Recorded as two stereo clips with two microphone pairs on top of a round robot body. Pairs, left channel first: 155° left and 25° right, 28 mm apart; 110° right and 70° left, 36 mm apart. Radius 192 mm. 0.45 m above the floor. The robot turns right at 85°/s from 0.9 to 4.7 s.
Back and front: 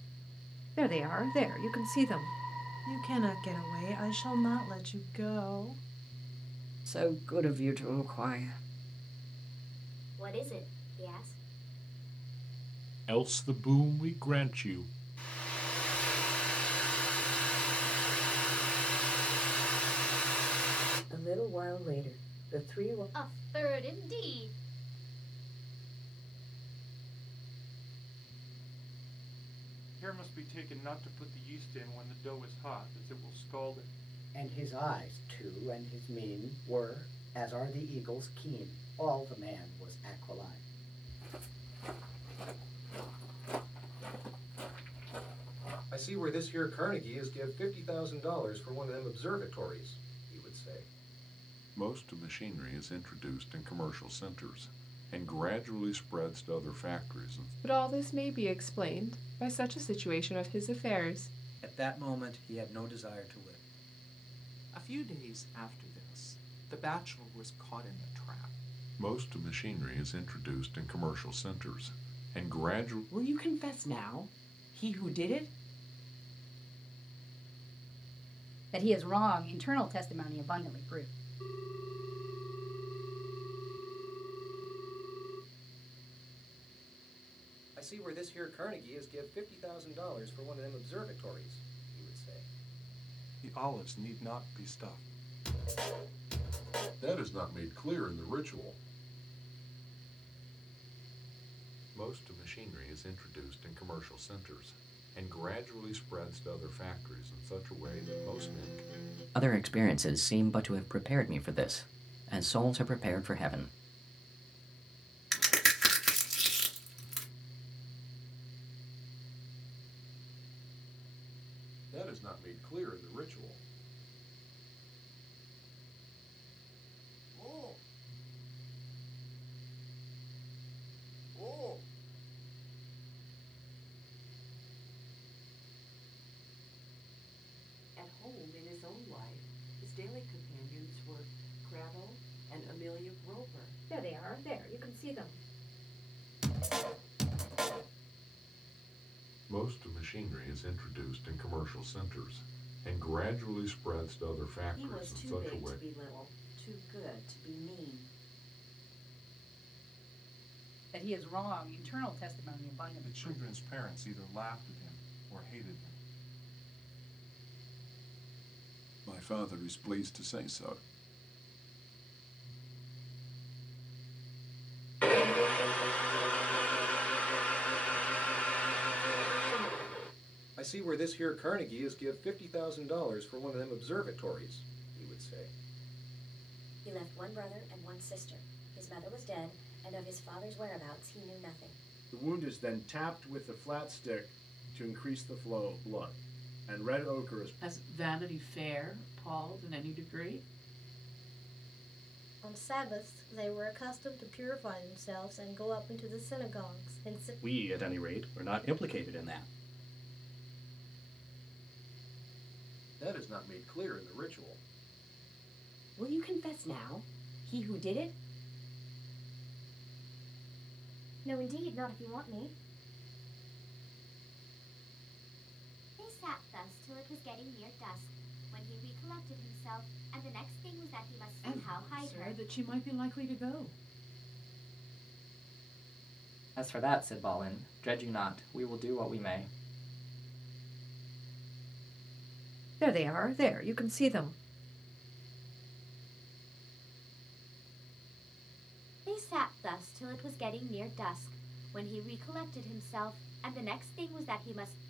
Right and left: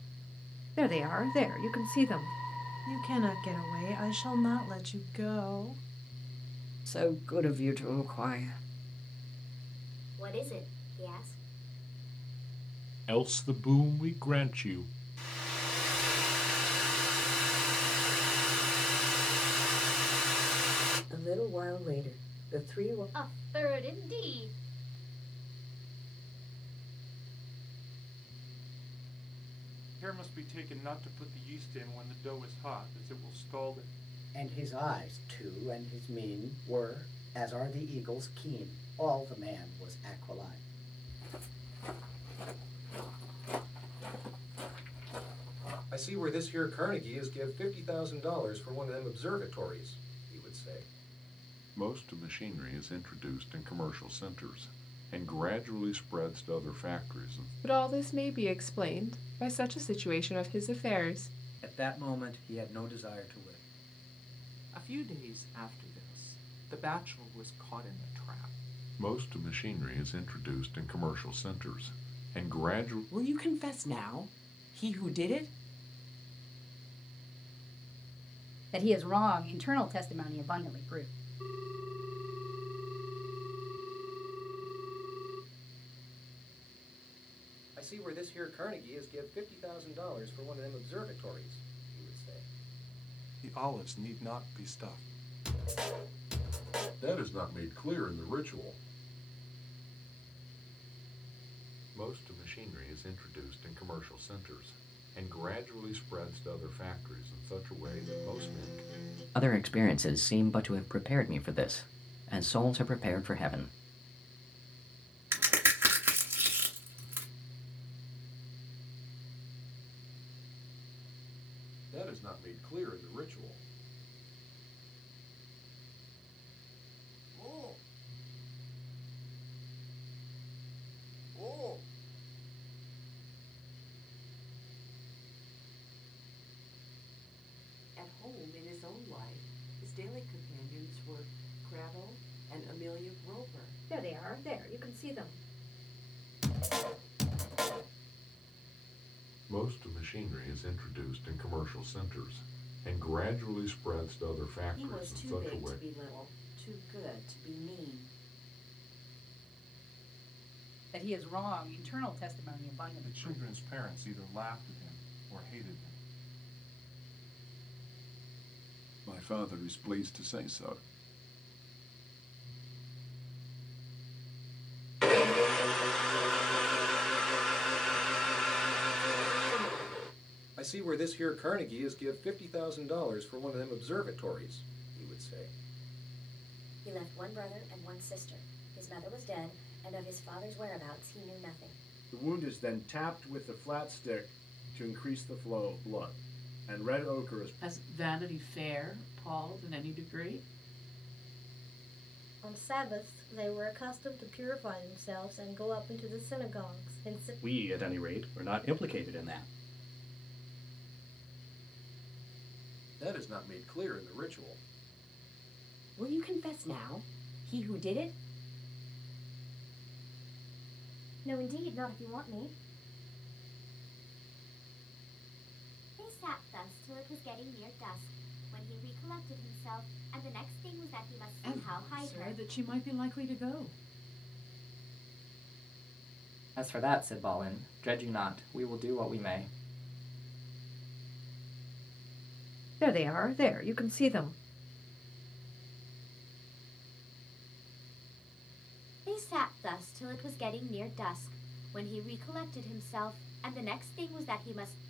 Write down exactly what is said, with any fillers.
There they are. There, you can see them. You cannot get away. I shall not let you go. So good of you to inquire. What is it? He asked. Else the boon we grant you. A little while later, the three were... A third indeed. Care must be taken not to put the yeast in when the dough is hot, as it will scald it. And his eyes, too, and his mien were, as are the eagle's, keen. All the man was aquiline. I see where this here Carnegie is give fifty thousand dollars for one of them observatories, he would say. Most of machinery is introduced in commercial centers and gradually spreads to other factories. But all this may be explained by such a situation of his affairs. At that moment, he had no desire to live. A few days after this, the bachelor was caught in a trap. Most of machinery is introduced in commercial centers and gradually... Will you confess now? He who did it? That he is wrong, internal testimony abundantly proved. I see where this here Carnegie is give fifty thousand dollars for one of them observatories, he would say. The olives need not be stuffed. That is not made clear in the ritual. Most of machinery is introduced in commercial centers and gradually spreads to other factories in such a way that most men can... Other experiences seem but to have prepared me for this, as souls are prepared for heaven. That is not made clear in the ritual. Oh! Oh! At home, in his own life, his daily companions were Gretel and Amelia Grover. There they are. There, you can see them. Most of machinery is introduced in commercial centers and gradually spreads to other factories in such a way. He was too big to be little, too good to be mean. That he is wrong, internal testimony abundantly. The children's parents either laughed at him or hated him. My father is pleased to say so. I see where this here Carnegie is give fifty thousand dollars for one of them observatories, he would say. He left one brother and one sister. His mother was dead, and of his father's whereabouts he knew nothing. The wound is then tapped with a flat stick to increase the flow of blood, and red ochre is... Has Vanity Fair palled in any degree? On Sabbath, they were accustomed to purify themselves and go up into the synagogues and sit... We, at any rate, were not implicated in that. That is not made clear in the ritual. Will you confess now? He who did it? No, indeed, not if you want me. They sat thus till it was getting near dusk, when he recollected himself, and the next thing was that he must somehow hide her. Sir, that she might be likely to go. As for that, said Balin, dread you not. We will do what we may. There they are. There, you can see them. They sat thus till it was getting near dusk, when he recollected himself, and the next thing was that he must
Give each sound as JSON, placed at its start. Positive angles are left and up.
{"t": 0.8, "sound": "a woman speaking", "azimuth_deg": 140, "distance_m": 0.7}
{"t": 2.9, "sound": "a woman speaking", "azimuth_deg": 10, "distance_m": 0.9}
{"t": 6.9, "sound": "a man speaking", "azimuth_deg": -45, "distance_m": 0.7}
{"t": 10.2, "sound": "a woman speaking", "azimuth_deg": -165, "distance_m": 2.0}
{"t": 13.1, "sound": "a man speaking", "azimuth_deg": -160, "distance_m": 0.8}
{"t": 15.2, "sound": "a hair dryer", "azimuth_deg": 170, "distance_m": 1.7}
{"t": 21.1, "sound": "a woman speaking", "azimuth_deg": 165, "distance_m": 2.0}
{"t": 23.1, "sound": "a woman speaking", "azimuth_deg": 80, "distance_m": 1.3}
{"t": 30.0, "sound": "a man speaking", "azimuth_deg": 135, "distance_m": 1.1}
{"t": 34.3, "sound": "a man speaking", "azimuth_deg": 170, "distance_m": 1.9}
{"t": 41.1, "sound": "footsteps", "azimuth_deg": -75, "distance_m": 0.9}
{"t": 45.9, "sound": "a man speaking", "azimuth_deg": 150, "distance_m": 2.0}
{"t": 51.8, "sound": "a man speaking", "azimuth_deg": 75, "distance_m": 0.9}
{"t": 57.6, "sound": "a woman speaking", "azimuth_deg": -170, "distance_m": 0.8}
{"t": 61.6, "sound": "a man speaking", "azimuth_deg": -115, "distance_m": 1.1}
{"t": 64.7, "sound": "a woman speaking", "azimuth_deg": 75, "distance_m": 1.0}
{"t": 69.0, "sound": "a man speaking", "azimuth_deg": -135, "distance_m": 0.9}
{"t": 73.1, "sound": "a woman speaking", "azimuth_deg": 160, "distance_m": 1.0}
{"t": 78.7, "sound": "a woman speaking", "azimuth_deg": 115, "distance_m": 0.7}
{"t": 81.4, "sound": "a ringtone", "azimuth_deg": 180, "distance_m": 1.6}
{"t": 87.8, "sound": "a man speaking", "azimuth_deg": 35, "distance_m": 1.2}
{"t": 93.4, "sound": "a man speaking", "azimuth_deg": 135, "distance_m": 0.8}
{"t": 95.5, "sound": "a man speaking", "azimuth_deg": 125, "distance_m": 1.5}
{"t": 97.0, "sound": "a man speaking", "azimuth_deg": -120, "distance_m": 1.6}
{"t": 102.0, "sound": "a man speaking", "azimuth_deg": 45, "distance_m": 1.1}
{"t": 107.8, "sound": "a guitar", "azimuth_deg": 0, "distance_m": 0.7}
{"t": 109.3, "sound": "a man speaking", "azimuth_deg": -90, "distance_m": 0.8}
{"t": 115.3, "sound": "a crack", "azimuth_deg": 65, "distance_m": 0.6}
{"t": 121.9, "sound": "a man speaking", "azimuth_deg": 25, "distance_m": 1.3}
{"t": 127.3, "sound": "a man speaking", "azimuth_deg": -160, "distance_m": 2.5}
{"t": 131.3, "sound": "a man speaking", "azimuth_deg": -170, "distance_m": 2.0}
{"t": 138.0, "sound": "a woman speaking", "azimuth_deg": -175, "distance_m": 1.9}
{"t": 143.9, "sound": "a woman speaking", "azimuth_deg": 160, "distance_m": 2.0}
{"t": 146.4, "sound": "a man speaking", "azimuth_deg": 15, "distance_m": 0.7}
{"t": 149.5, "sound": "a man speaking", "azimuth_deg": -140, "distance_m": 1.7}
{"t": 154.8, "sound": "a woman speaking", "azimuth_deg": 135, "distance_m": 1.6}
{"t": 160.9, "sound": "a woman speaking", "azimuth_deg": -175, "distance_m": 1.2}
{"t": 163.0, "sound": "a man speaking", "azimuth_deg": 100, "distance_m": 1.2}
{"t": 169.1, "sound": "a man speaking", "azimuth_deg": 75, "distance_m": 0.9}
{"t": 175.0, "sound": "a blender", "azimuth_deg": 170, "distance_m": 1.1}
{"t": 180.6, "sound": "a man speaking", "azimuth_deg": 135, "distance_m": 1.3}
{"t": 186.8, "sound": "a woman speaking", "azimuth_deg": -160, "distance_m": 2.0}
{"t": 192.1, "sound": "a man speaking", "azimuth_deg": -90, "distance_m": 1.2}
{"t": 197.6, "sound": "a woman speaking", "azimuth_deg": 20, "distance_m": 1.5}
{"t": 202.4, "sound": "a woman speaking", "azimuth_deg": 90, "distance_m": 1.3}
{"t": 207.4, "sound": "a man speaking", "azimuth_deg": 75, "distance_m": 0.8}
{"t": 213.0, "sound": "a man speaking", "azimuth_deg": 160, "distance_m": 1.2}
{"t": 216.0, "sound": "a woman speaking", "azimuth_deg": 120, "distance_m": 1.5}
{"t": 221.2, "sound": "a woman speaking", "azimuth_deg": -140, "distance_m": 1.4}
{"t": 226.0, "sound": "a woman speaking", "azimuth_deg": -140, "distance_m": 1.9}
{"t": 231.4, "sound": "a woman speaking", "azimuth_deg": 170, "distance_m": 1.3}
{"t": 236.6, "sound": "a man speaking", "azimuth_deg": 115, "distance_m": 1.0}
{"t": 242.8, "sound": "a woman speaking", "azimuth_deg": -110, "distance_m": 0.7}
{"t": 249.1, "sound": "a woman speaking", "azimuth_deg": -35, "distance_m": 1.4}